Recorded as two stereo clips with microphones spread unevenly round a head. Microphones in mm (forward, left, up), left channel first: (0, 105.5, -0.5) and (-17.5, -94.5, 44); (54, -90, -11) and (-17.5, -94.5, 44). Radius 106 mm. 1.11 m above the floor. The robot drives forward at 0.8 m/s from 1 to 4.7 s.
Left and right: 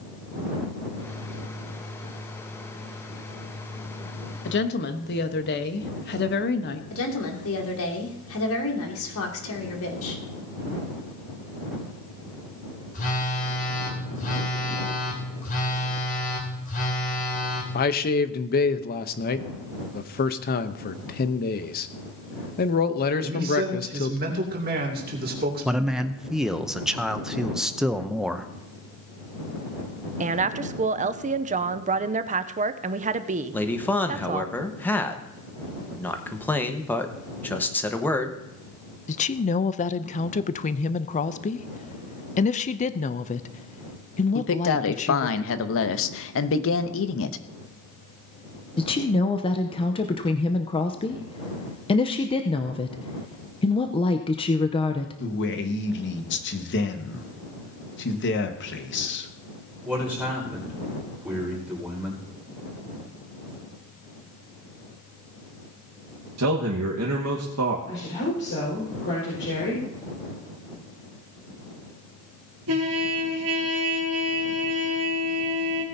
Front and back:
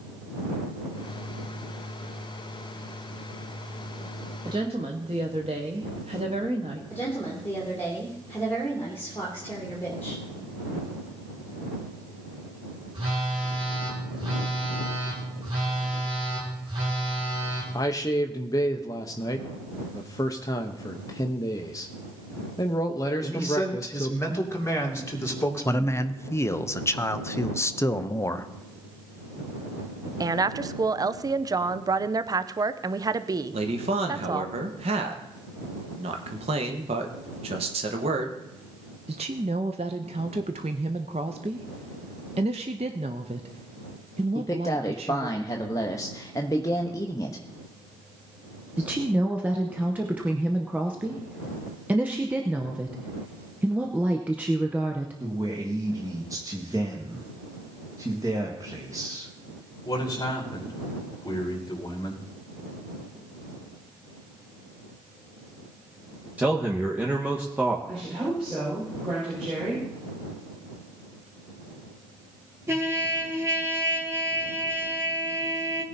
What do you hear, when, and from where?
4.5 s a woman speaking: 110° left, 1.0 m; by 6.8 s 120° left, 1.1 m
6.9 s a woman speaking: 75° left, 2.5 m
12.9 s a phone buzzing: 140° left, 2.5 m
17.8 s a man speaking: 40° left, 0.8 m
23.2 s a man speaking: 45° right, 2.5 m
25.6 s a man speaking: straight ahead, 0.7 m
30.2 s a woman speaking: 95° right, 0.5 m
33.5 s a man speaking: 155° left, 1.2 m
39.1 s a woman speaking: 135° left, 0.6 m
44.4 s a man speaking: 60° left, 0.8 m
48.8 s a woman speaking: 65° left, 0.7 m
55.2 s a man speaking: 105° left, 1.4 m
59.9 s a man speaking: 10° right, 5 m
66.4 s a man speaking: 90° right, 1.4 m
67.9 s a woman speaking: 120° left, 5 m
72.7 s a trumpet: 110° right, 2 m